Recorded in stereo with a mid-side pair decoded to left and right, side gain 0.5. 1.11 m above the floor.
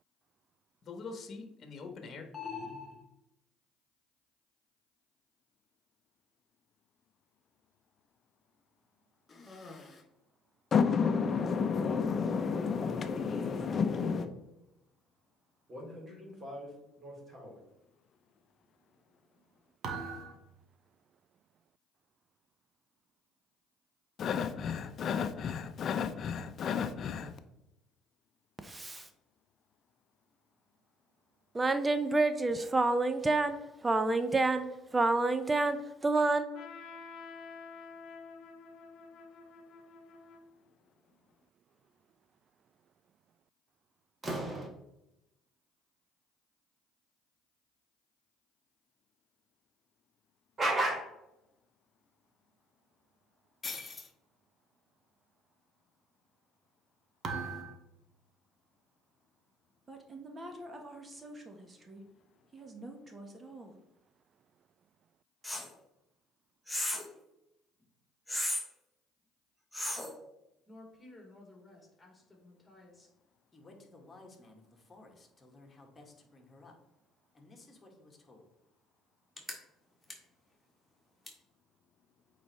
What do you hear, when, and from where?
0.8 s a man speaking: 40° left, 1.4 m
2.3 s an alarm: 25° left, 1.8 m
9.3 s a cough: 30° left, 3 m
10.7 s a door slam: 35° left, 0.7 m
15.7 s a man speaking: 40° right, 3.5 m
19.8 s a thud: 65° right, 1.3 m
24.2 s breathing: 50° left, 0.6 m
28.6 s a hiss: 20° right, 0.7 m
31.6 s singing: 25° right, 0.5 m
36.5 s a trumpet: 65° left, 1.1 m
44.2 s a door slam: 30° right, 1.4 m
50.6 s a dog barking: 35° right, 1.8 m
53.6 s breaking glass: 25° left, 1.1 m
57.2 s a thud: 55° right, 1.2 m
59.9 s a woman speaking: 30° right, 1.4 m
65.4 s a whoosh: straight ahead, 1.3 m
70.7 s a woman speaking: 10° left, 3.5 m
73.5 s a man speaking: 20° left, 1.9 m
79.4 s crushing: 10° left, 1.9 m